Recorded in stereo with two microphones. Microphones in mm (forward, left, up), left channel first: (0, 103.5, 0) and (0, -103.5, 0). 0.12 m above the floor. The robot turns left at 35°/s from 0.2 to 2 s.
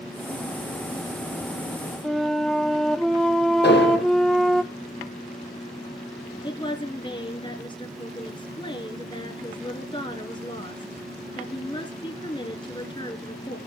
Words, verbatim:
It was in vain that Mister Fulton explained that his little daughter was lost, that he must be permitted to return to the fort.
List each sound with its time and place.
2.0 s a flute: centre (ahead or behind), 0.5 m
3.6 s an explosion: 55° left (ahead or behind), 5 m
6.4 s a woman speaking: 20° left (ahead or behind), 1.5 m